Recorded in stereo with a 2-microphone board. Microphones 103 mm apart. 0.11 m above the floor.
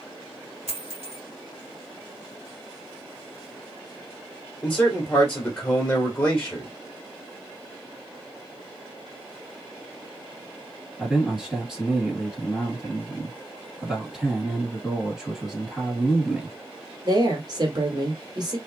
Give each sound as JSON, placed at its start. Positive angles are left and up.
{"t": 0.7, "sound": "a dropped coin", "side_deg": -90, "distance_m": 1.5}
{"t": 4.6, "sound": "a man speaking", "side_deg": 20, "distance_m": 1.4}
{"t": 11.0, "sound": "a man speaking", "side_deg": -10, "distance_m": 1.7}
{"t": 17.1, "sound": "a woman speaking", "side_deg": -45, "distance_m": 1.6}